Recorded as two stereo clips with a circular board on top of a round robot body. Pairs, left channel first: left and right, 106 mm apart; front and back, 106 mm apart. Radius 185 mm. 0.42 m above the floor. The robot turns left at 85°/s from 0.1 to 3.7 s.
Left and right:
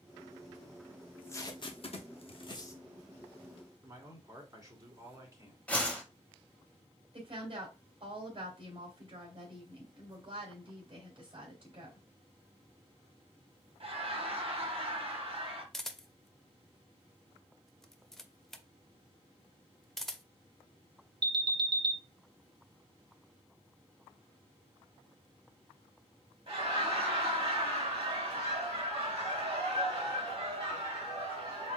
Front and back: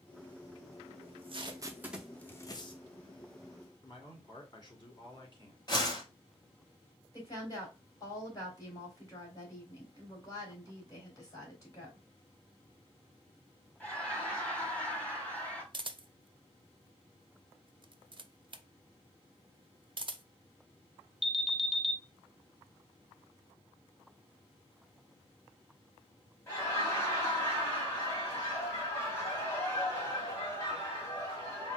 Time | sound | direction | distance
1.0 | tape being pulled | straight behind | 0.9 m
3.8 | a man speaking | 35° right | 2.5 m
5.7 | a whoosh | 15° left | 1.7 m
7.1 | a woman speaking | 55° right | 2.5 m
13.8 | laughter | 80° right | 2.0 m
15.7 | a camera shutter | 175° left | 0.6 m
21.2 | an alarm | 90° right | 0.7 m
26.5 | laughter | 65° right | 2 m